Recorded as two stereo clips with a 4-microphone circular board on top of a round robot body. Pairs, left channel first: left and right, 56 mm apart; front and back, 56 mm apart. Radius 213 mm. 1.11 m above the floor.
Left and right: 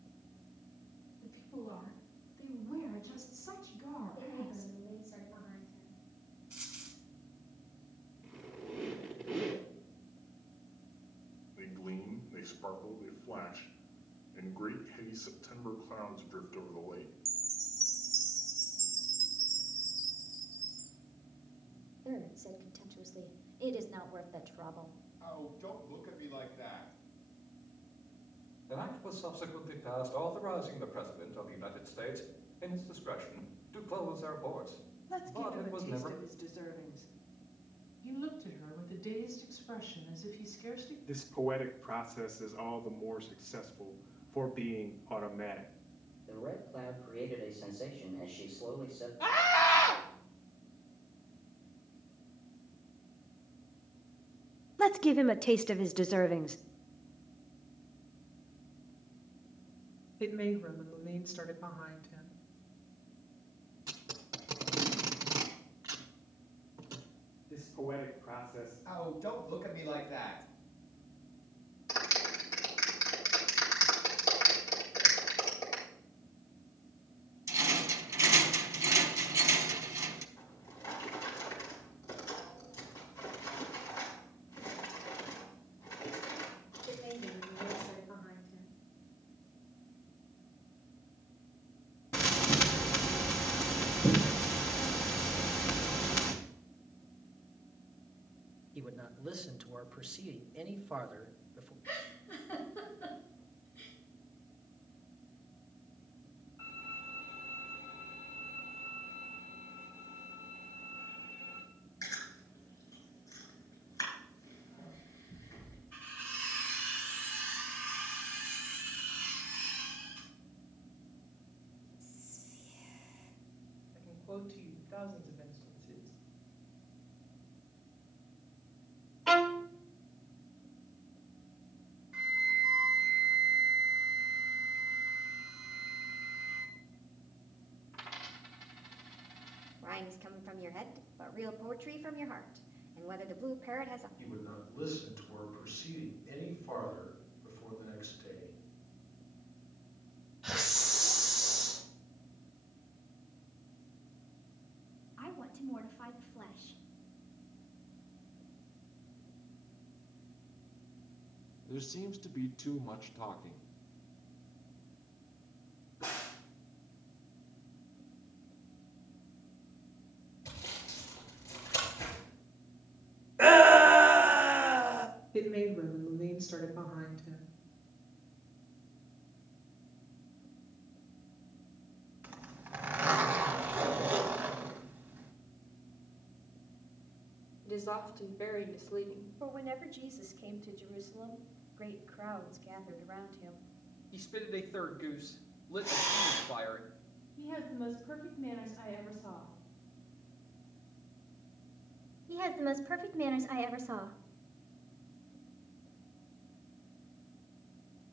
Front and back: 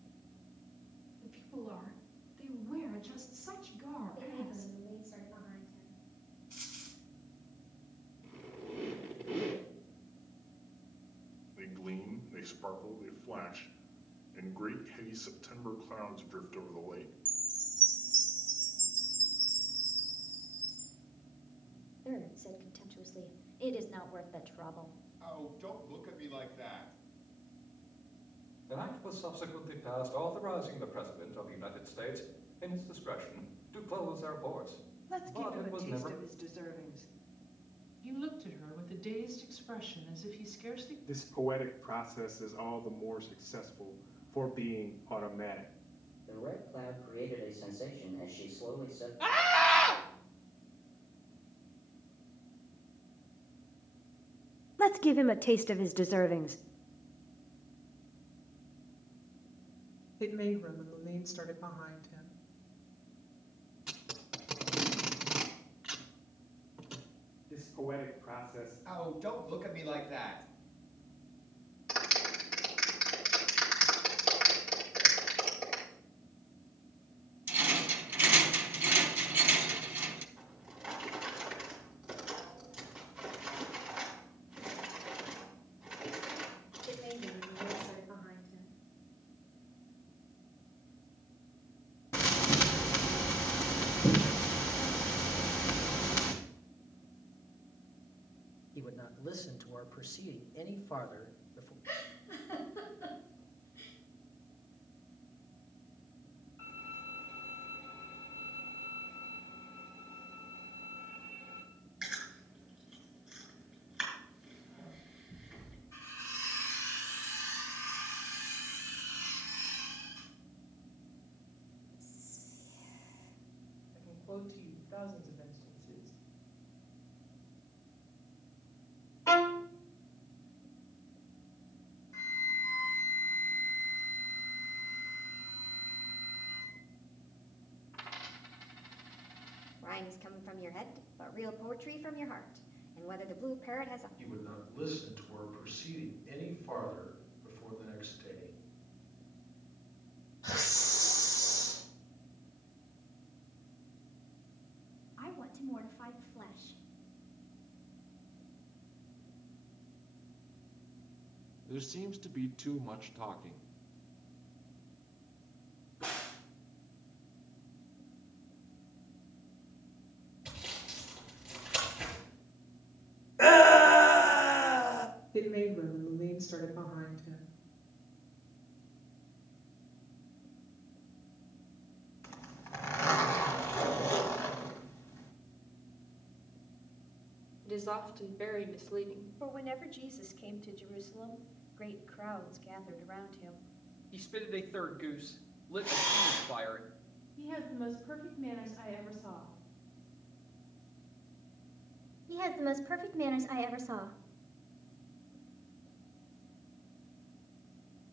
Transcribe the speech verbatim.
The people are. They wear just such garb. They have a laser behind him. They gleam, they sparkle, they flash, and great heavy September clouds drift over the lake. Aaron said contemptuously, "It is not worth the trouble." Oh, don't look at me like that. An act was subsequently passed authorizing the President of the United States, in his discretion, to close airports. Let's but give him a taste never... of his deservings. He looked at her with a dazed expression as if he scarcely... This poetic process is all the more successful for being automatic. The red cloud created a sensation as she slowly said... Ah! Let's give him a taste of his deservings. It made room and Lillian started behind him. This poetic process... Oh, don't look at me like that. It made room and Lillian started behind him. He would not listen to our proceeding any farther before... I can quote to you thousands of instances. Rhymes come from your head, but real poetry from your heart. And whether the blue parrot has a... He would not listen to our proceeding any farther before the next day. I want to mortify the flesh. There seems to be too much talking. It made room and Lillian started behind him. It is often very misleading. For whenever Jesus came to Jerusalem, great crowds gathered around him. He spitted a third goose, lit a huge fire. He has the most perfect manners I ever saw. He has the most perfect manners I ever saw.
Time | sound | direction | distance
1.2 | a woman speaking | 100° left | 7 m
4.2 | a woman speaking | 70° left | 6.5 m
6.5 | a dropped coin | 50° right | 1.2 m
8.2 | a squeak | 20° left | 1.5 m
11.6 | a man speaking | 90° left | 1.7 m
17.2 | a chime | 50° right | 0.7 m
22.1 | a woman speaking | 65° right | 0.9 m
25.2 | a man speaking | 90° left | 3 m
28.7 | a man speaking | 50° left | 3 m
35.1 | a woman speaking | 75° left | 2.5 m
38.0 | a woman speaking | 90° left | 3.5 m
41.1 | a man speaking | 15° left | 1.5 m
46.3 | a man speaking | 15° left | 4 m
49.2 | a scream | 80° left | 1.5 m
54.8 | a woman speaking | 25° left | 0.5 m
60.2 | a woman speaking | 25° left | 1.4 m
63.9 | tape being pulled | 100° right | 0.7 m
67.5 | a man speaking | 65° left | 2.5 m
68.8 | a man speaking | 90° left | 5.5 m
71.9 | a clap | 75° left | 1.9 m
77.5 | a rattle | 120° right | 0.9 m
80.4 | a drawer | 105° left | 2.5 m
86.9 | a woman speaking | 65° left | 4 m
92.1 | a thud | 45° left | 0.9 m
98.8 | a man speaking | 10° right | 1.2 m
101.8 | a giggle | 40° left | 4.5 m
106.6 | a violin | 50° left | 6 m
112.0 | chewing | 95° left | 6.5 m
115.9 | cutlery clinking | 35° left | 7 m
122.0 | whispering | 10° left | 6.5 m
123.9 | a woman speaking | 30° left | 5 m
129.3 | a violin | 5° left | 1.0 m
132.1 | a flute | 10° right | 2.5 m
137.9 | a dropped coin | 50° left | 0.6 m
139.8 | a woman speaking | 40° right | 0.7 m
144.2 | a man speaking | 70° left | 6 m
150.4 | a hiss | straight ahead | 6.5 m
155.2 | a woman speaking | 35° left | 1.5 m
161.7 | a man speaking | 105° left | 0.5 m
166.0 | a crack | 70° left | 2.5 m
170.4 | sawing | 100° left | 4.5 m
173.4 | a shout | 30° right | 1.2 m
175.3 | a woman speaking | 15° left | 2 m
182.2 | a zipper | 35° right | 1.4 m
187.6 | a woman speaking | 85° left | 2 m
189.4 | a woman speaking | 70° right | 1.1 m
194.1 | a man speaking | 70° left | 1.0 m
195.8 | a camera shutter | 65° left | 6 m
197.4 | a woman speaking | 75° left | 2.5 m
202.3 | a woman speaking | 135° right | 0.6 m